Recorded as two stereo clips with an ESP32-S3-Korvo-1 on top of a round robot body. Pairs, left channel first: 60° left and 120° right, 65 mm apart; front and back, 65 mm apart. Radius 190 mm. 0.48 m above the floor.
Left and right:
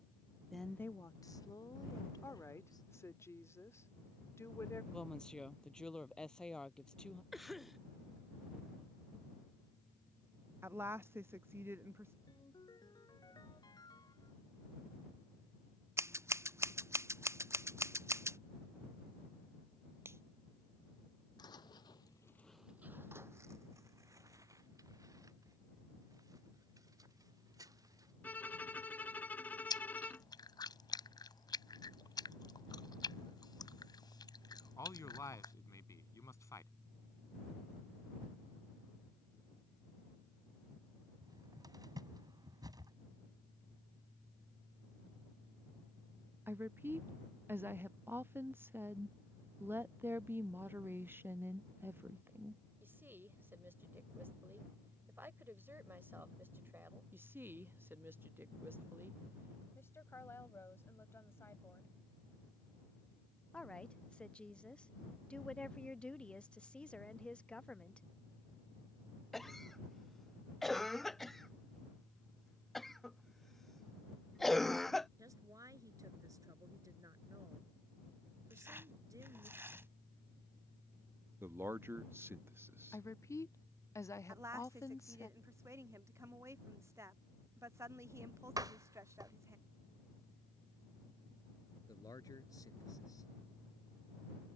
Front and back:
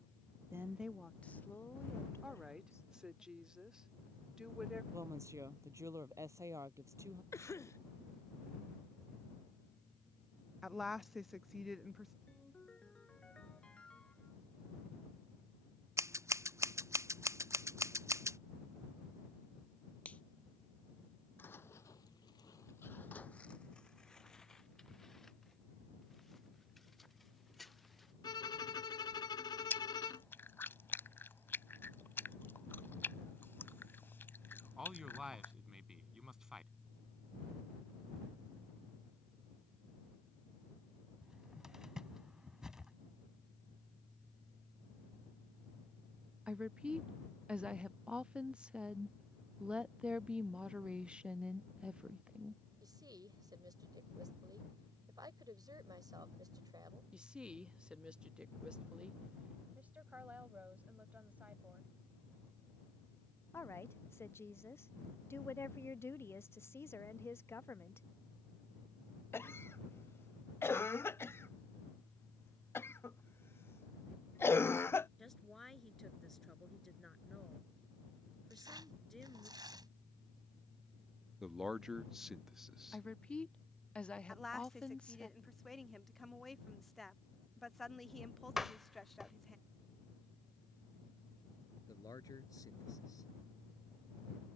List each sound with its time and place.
0.5 s a woman speaking: 155° left; by 3.2 s 45° left
2.2 s a woman speaking: 105° left
4.9 s a woman speaking: 140° left
7.3 s a cough: 35° right
10.6 s a woman speaking: 95° right
12.3 s a ringtone: 75° left
16.0 s scissors: 155° right
20.1 s a finger snap: 70° right
21.4 s footsteps: 65° left; by 28.1 s 90° right
28.2 s a violin: 5° right
29.7 s chewing: 60° left
34.8 s a man speaking: 100° left
41.2 s a cupboard door: 100° right
46.5 s a woman speaking: 115° right
52.8 s a woman speaking: 175° right
57.1 s a woman speaking: 115° right
59.8 s a woman speaking: 115° left
63.5 s a woman speaking: 5° right
69.3 s a cough: 25° right
75.2 s a woman speaking: 85° right
78.5 s tearing paper: 175° right
81.4 s a man speaking: 100° right
82.9 s a woman speaking: 70° left
84.3 s a woman speaking: 85° right
88.6 s a door slam: 95° right
91.9 s a man speaking: 30° left